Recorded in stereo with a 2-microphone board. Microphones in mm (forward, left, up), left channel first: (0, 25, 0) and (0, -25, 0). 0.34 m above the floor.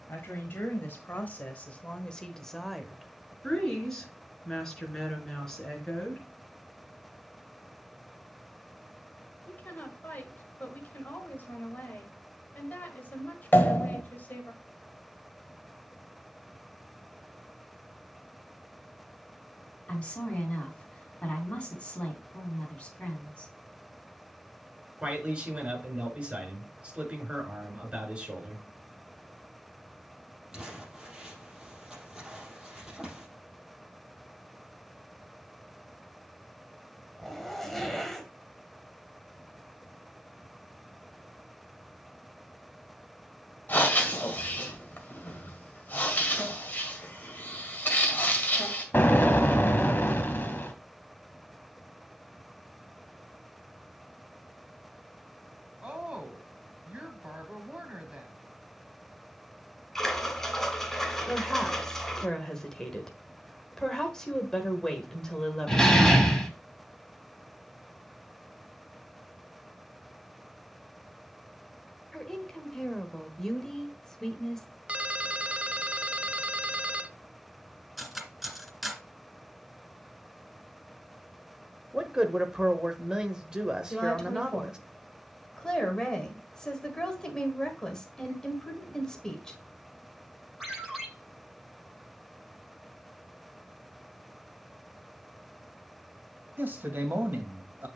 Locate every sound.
0.1 s a woman speaking: 50° left (ahead or behind), 1.4 m; by 3.3 s 10° right (ahead or behind), 1.0 m
3.4 s a woman speaking: 10° left (ahead or behind), 3.5 m
9.4 s a woman speaking: 40° left (ahead or behind), 1.7 m
13.5 s a pop: 40° left (ahead or behind), 1.5 m
19.9 s a woman speaking: 25° left (ahead or behind), 3.5 m
25.0 s a man speaking: 20° right (ahead or behind), 5 m
30.5 s crumpling: 10° right (ahead or behind), 4 m
37.2 s a zipper: 5° left (ahead or behind), 1.7 m
43.7 s breathing: 40° left (ahead or behind), 1.8 m
48.9 s an explosion: 45° left (ahead or behind), 1.0 m
55.8 s a woman speaking: 20° right (ahead or behind), 2 m
60.0 s a splash: 10° left (ahead or behind), 1.9 m
61.3 s a woman speaking: 10° left (ahead or behind), 1.4 m
65.7 s a door slam: 15° left (ahead or behind), 1.7 m
72.1 s a woman speaking: 10° left (ahead or behind), 0.9 m
74.9 s a ringtone: 25° right (ahead or behind), 0.5 m
78.0 s cutlery clinking: centre (ahead or behind), 2.0 m
81.9 s a man speaking: 15° right (ahead or behind), 1.0 m
83.9 s a woman speaking: 15° left (ahead or behind), 1.6 m
90.6 s a ringtone: 5° right (ahead or behind), 5 m
96.6 s a man speaking: 45° right (ahead or behind), 2 m